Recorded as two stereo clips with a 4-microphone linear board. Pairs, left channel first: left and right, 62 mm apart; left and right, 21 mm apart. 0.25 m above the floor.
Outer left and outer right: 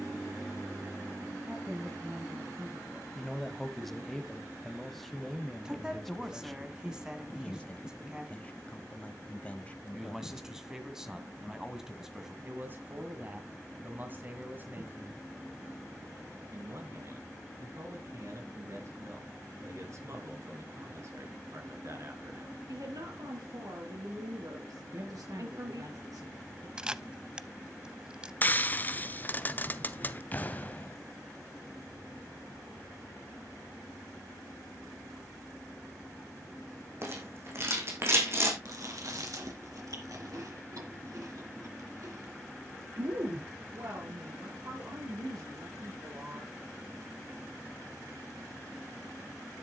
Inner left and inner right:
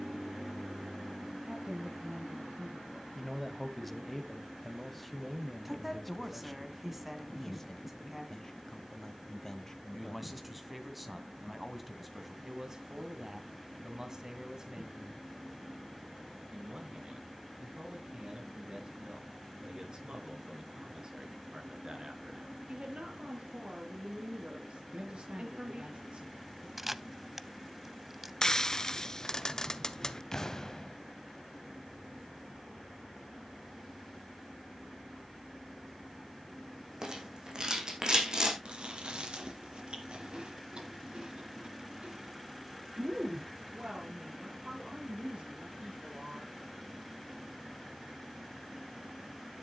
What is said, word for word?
You know that Hope is able and most humane man Shut in that his door, profession. sir, he said impatiently to the cabman. He was my sister's favorite son, and I always took a special... It was for that the Mustanger was making. In one hand, he held a can of condensed milk that he had smuggled from the commissary department that afternoon. He had not gone far when the universe and from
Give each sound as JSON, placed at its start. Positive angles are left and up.
{"t": 1.3, "sound": "a woman speaking", "side_deg": -35, "distance_m": 6.5}
{"t": 3.1, "sound": "a man speaking", "side_deg": 5, "distance_m": 1.1}
{"t": 5.7, "sound": "a woman speaking", "side_deg": -15, "distance_m": 2.0}
{"t": 7.3, "sound": "a man speaking", "side_deg": 20, "distance_m": 1.1}
{"t": 9.9, "sound": "a man speaking", "side_deg": -10, "distance_m": 2.0}
{"t": 12.4, "sound": "a man speaking", "side_deg": -30, "distance_m": 2.0}
{"t": 16.5, "sound": "a man speaking", "side_deg": -50, "distance_m": 4.0}
{"t": 22.7, "sound": "a woman speaking", "side_deg": -75, "distance_m": 4.5}
{"t": 24.9, "sound": "a man speaking", "side_deg": -75, "distance_m": 3.0}
{"t": 26.8, "sound": "a camera shutter", "side_deg": -15, "distance_m": 0.5}
{"t": 28.4, "sound": "frying", "side_deg": 30, "distance_m": 0.6}
{"t": 30.3, "sound": "an explosion", "side_deg": 30, "distance_m": 1.0}
{"t": 37.0, "sound": "a rattle", "side_deg": -45, "distance_m": 4.0}
{"t": 38.6, "sound": "chewing", "side_deg": -60, "distance_m": 3.5}
{"t": 43.7, "sound": "a woman speaking", "side_deg": -70, "distance_m": 7.5}